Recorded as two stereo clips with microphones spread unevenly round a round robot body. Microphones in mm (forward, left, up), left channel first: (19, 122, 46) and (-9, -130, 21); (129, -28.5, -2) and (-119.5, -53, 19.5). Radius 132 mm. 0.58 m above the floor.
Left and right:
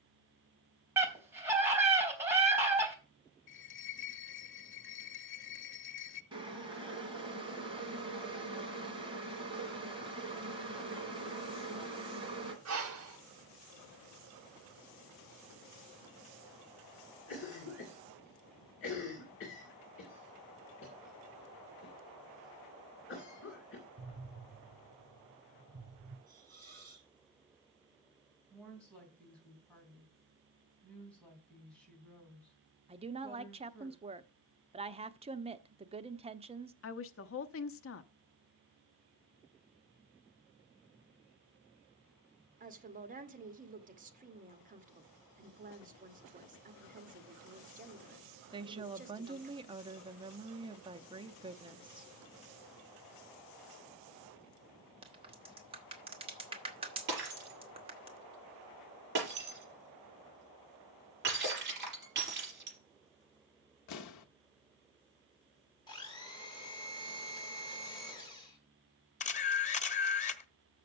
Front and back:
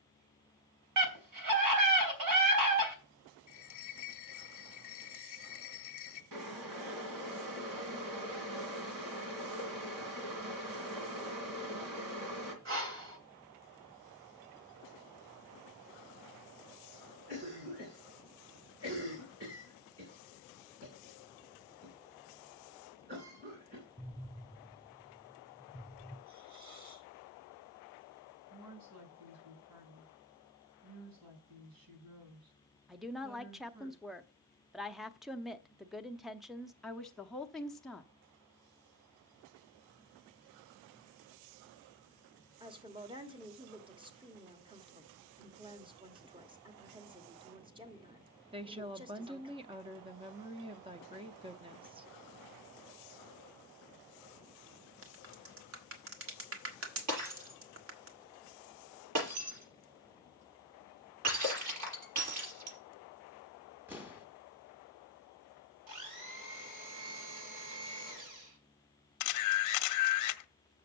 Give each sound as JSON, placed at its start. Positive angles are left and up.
{"t": 1.0, "sound": "a scream", "azimuth_deg": -175, "distance_m": 3.0}
{"t": 3.5, "sound": "a bell", "azimuth_deg": 40, "distance_m": 1.0}
{"t": 6.3, "sound": "boiling", "azimuth_deg": -170, "distance_m": 2.0}
{"t": 12.7, "sound": "breathing", "azimuth_deg": -130, "distance_m": 2.5}
{"t": 17.3, "sound": "a cough", "azimuth_deg": 130, "distance_m": 2.5}
{"t": 24.0, "sound": "an explosion", "azimuth_deg": -120, "distance_m": 4.0}
{"t": 26.3, "sound": "a hiss", "azimuth_deg": -155, "distance_m": 6.0}
{"t": 28.5, "sound": "a woman speaking", "azimuth_deg": 170, "distance_m": 4.0}
{"t": 32.9, "sound": "a woman speaking", "azimuth_deg": -75, "distance_m": 0.7}
{"t": 36.8, "sound": "a woman speaking", "azimuth_deg": 90, "distance_m": 0.8}
{"t": 42.6, "sound": "a woman speaking", "azimuth_deg": -105, "distance_m": 1.2}
{"t": 48.5, "sound": "a woman speaking", "azimuth_deg": -120, "distance_m": 0.6}
{"t": 55.0, "sound": "a crack", "azimuth_deg": -155, "distance_m": 1.6}
{"t": 57.1, "sound": "breaking glass", "azimuth_deg": -150, "distance_m": 6.0}
{"t": 63.9, "sound": "an explosion", "azimuth_deg": 100, "distance_m": 1.0}
{"t": 65.9, "sound": "a blender", "azimuth_deg": 160, "distance_m": 3.0}
{"t": 69.2, "sound": "a camera shutter", "azimuth_deg": 20, "distance_m": 0.8}